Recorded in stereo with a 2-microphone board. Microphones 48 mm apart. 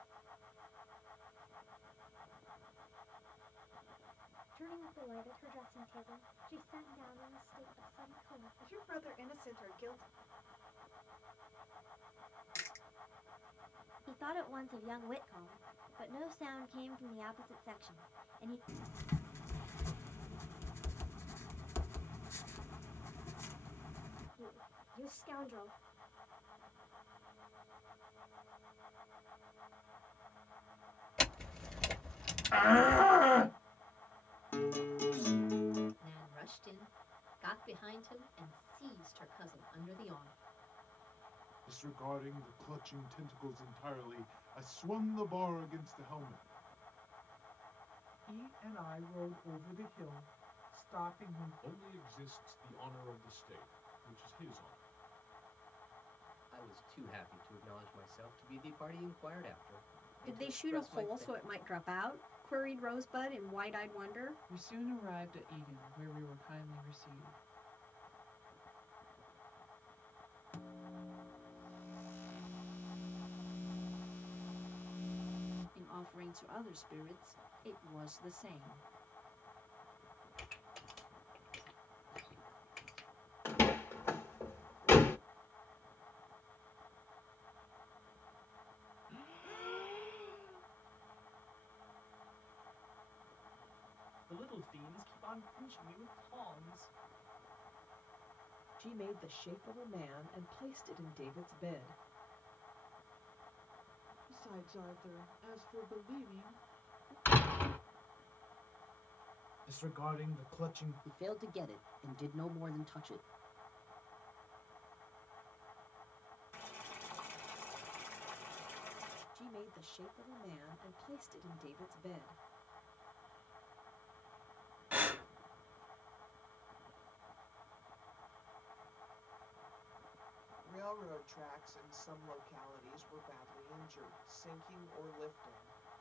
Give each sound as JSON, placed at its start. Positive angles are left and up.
{"t": 4.5, "sound": "a woman speaking", "side_deg": 40, "distance_m": 1.5}
{"t": 8.6, "sound": "a woman speaking", "side_deg": 40, "distance_m": 1.6}
{"t": 12.6, "sound": "chewing", "side_deg": 70, "distance_m": 0.7}
{"t": 14.1, "sound": "a woman speaking", "side_deg": -20, "distance_m": 0.6}
{"t": 18.7, "sound": "writing", "side_deg": 65, "distance_m": 0.8}
{"t": 24.4, "sound": "a woman speaking", "side_deg": 40, "distance_m": 1.1}
{"t": 31.2, "sound": "a camera shutter", "side_deg": 10, "distance_m": 1.1}
{"t": 32.5, "sound": "a shout", "side_deg": 40, "distance_m": 1.5}
{"t": 34.5, "sound": "a guitar", "side_deg": 45, "distance_m": 0.7}
{"t": 36.0, "sound": "a woman speaking", "side_deg": 30, "distance_m": 1.3}
{"t": 41.7, "sound": "a man speaking", "side_deg": -15, "distance_m": 1.0}
{"t": 48.3, "sound": "a woman speaking", "side_deg": 40, "distance_m": 1.7}
{"t": 51.6, "sound": "a man speaking", "side_deg": 40, "distance_m": 1.8}
{"t": 56.5, "sound": "a man speaking", "side_deg": 10, "distance_m": 1.0}
{"t": 60.3, "sound": "a woman speaking", "side_deg": -10, "distance_m": 0.8}
{"t": 64.5, "sound": "a woman speaking", "side_deg": -20, "distance_m": 1.0}
{"t": 70.5, "sound": "a microwave", "side_deg": 45, "distance_m": 1.3}
{"t": 75.8, "sound": "a woman speaking", "side_deg": -20, "distance_m": 0.8}
{"t": 80.3, "sound": "a pop", "side_deg": 5, "distance_m": 1.0}
{"t": 83.5, "sound": "a door slam", "side_deg": 60, "distance_m": 1.1}
{"t": 89.1, "sound": "a gasp", "side_deg": 30, "distance_m": 0.6}
{"t": 94.3, "sound": "a man speaking", "side_deg": 40, "distance_m": 1.7}
{"t": 98.8, "sound": "a woman speaking", "side_deg": 30, "distance_m": 1.2}
{"t": 104.3, "sound": "a woman speaking", "side_deg": -20, "distance_m": 0.9}
{"t": 107.2, "sound": "a door slam", "side_deg": 45, "distance_m": 1.5}
{"t": 109.7, "sound": "a man speaking", "side_deg": 45, "distance_m": 1.8}
{"t": 111.0, "sound": "a man speaking", "side_deg": -10, "distance_m": 0.7}
{"t": 116.5, "sound": "boiling", "side_deg": 55, "distance_m": 0.9}
{"t": 119.3, "sound": "a woman speaking", "side_deg": -10, "distance_m": 0.7}
{"t": 124.9, "sound": "breathing", "side_deg": -35, "distance_m": 0.5}
{"t": 130.6, "sound": "a woman speaking", "side_deg": 10, "distance_m": 1.0}